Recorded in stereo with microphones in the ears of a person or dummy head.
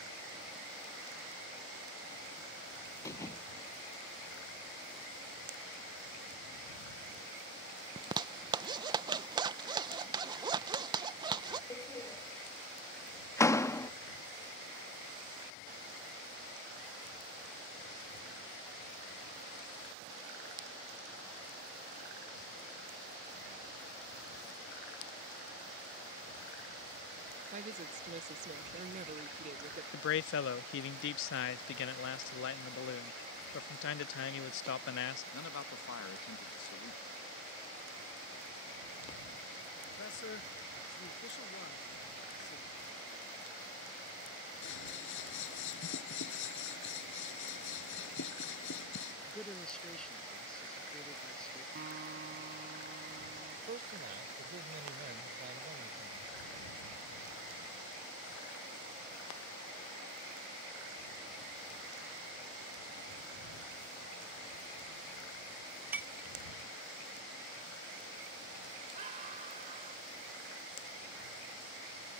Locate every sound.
3.0 s a thud: 15° left (ahead or behind)
8.0 s a zipper: 20° right (ahead or behind)
11.7 s a door slam: 15° left (ahead or behind)
27.5 s a woman speaking: 40° right (ahead or behind)
29.9 s a man speaking: 65° left (ahead or behind)
35.3 s a man speaking: 85° left
39.8 s a man speaking: 50° left (ahead or behind)
44.6 s scissors: 70° left (ahead or behind)
49.3 s a man speaking: 5° left (ahead or behind)
51.8 s a guitar: 45° right (ahead or behind)
53.7 s a man speaking: 50° right (ahead or behind)
65.9 s breaking glass: 10° right (ahead or behind)
68.9 s a scream: 40° right (ahead or behind)